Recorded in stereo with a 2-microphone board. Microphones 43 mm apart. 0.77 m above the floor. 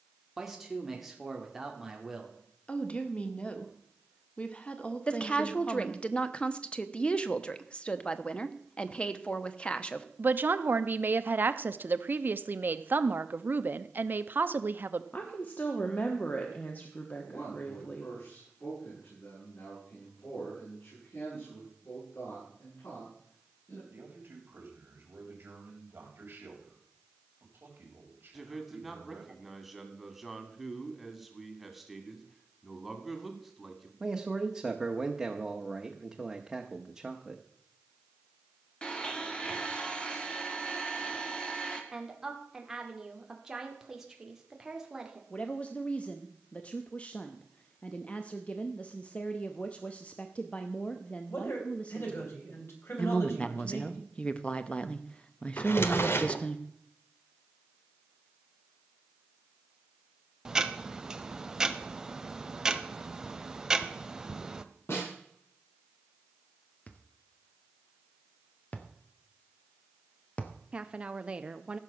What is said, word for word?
Twice two makes four without my will. Oh, dear me, no. We've had old The things casual drink did not constitute the usual drink stood by the winner, and paid for with cash of. But John Hornby may have had access to the previously made thumb mark of Reuben, and may possibly have a. I can still remember it, answered Rebecca one gravely. Who had first spoken to them now came forward and shook hands with both Dot and Tot. The other two prisoners were the German Doctor Schilke, a plucky old chap. Javert did not recognize Jean Valjean, who, as we have stated, no longer looked like him. My assorted supper went down all right until I tackled the chocolate. And up an avenue of giant place trees the Paris led him. Whatever was the reason, the truth was shunned, and an answer given, the sincerity of which was suspected by more than one who listened. Pedagogy and criminology. A moment, mademoiselle, he replied lightly. My further knowledge just now. Half an hour later, one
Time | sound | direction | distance
0.4 | a man speaking | 10° right (ahead or behind) | 2 m
2.7 | a woman speaking | 30° left (ahead or behind) | 1.4 m
5.1 | a woman speaking | 25° left (ahead or behind) | 0.9 m
10.2 | a woman speaking | 50° right (ahead or behind) | 0.7 m
15.1 | a woman speaking | 45° left (ahead or behind) | 1.2 m
17.1 | a man speaking | 85° left | 8 m
23.9 | a man speaking | 50° right (ahead or behind) | 4.5 m
28.3 | a man speaking | 5° left (ahead or behind) | 1.8 m
34.0 | a man speaking | 5° right (ahead or behind) | 1.0 m
38.8 | a blender | 20° left (ahead or behind) | 1.7 m
41.9 | a woman speaking | 15° right (ahead or behind) | 2 m
45.3 | a woman speaking | 30° left (ahead or behind) | 0.8 m
51.3 | a man speaking | 80° left | 3.5 m
53.0 | a woman speaking | 25° left (ahead or behind) | 0.7 m
55.6 | a drawer | 65° left (ahead or behind) | 1.0 m
60.5 | ticking | 15° right (ahead or behind) | 0.7 m
64.9 | a snare drum | 65° left (ahead or behind) | 4.5 m
66.9 | a thud | 35° left (ahead or behind) | 1.2 m
70.7 | a woman speaking | 25° right (ahead or behind) | 0.6 m